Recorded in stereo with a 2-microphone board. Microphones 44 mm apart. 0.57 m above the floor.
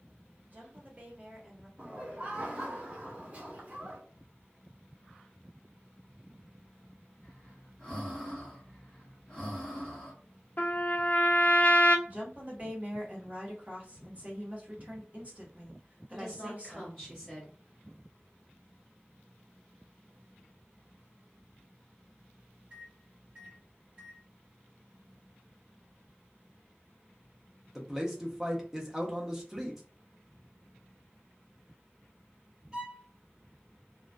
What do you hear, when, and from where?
0.5 s a woman speaking: 45° right (ahead or behind), 1.1 m; by 1.7 s 5° right (ahead or behind), 0.9 m
1.8 s laughter: 30° right (ahead or behind), 0.8 m
7.2 s breathing: 20° left (ahead or behind), 0.9 m
10.6 s a trumpet: 45° left (ahead or behind), 0.5 m
12.1 s a woman speaking: 35° right (ahead or behind), 1.2 m
16.1 s a woman speaking: 5° left (ahead or behind), 1.2 m
22.7 s a microwave: 30° right (ahead or behind), 1.4 m
27.8 s a man speaking: 10° right (ahead or behind), 0.6 m
32.7 s a violin: 15° right (ahead or behind), 1.3 m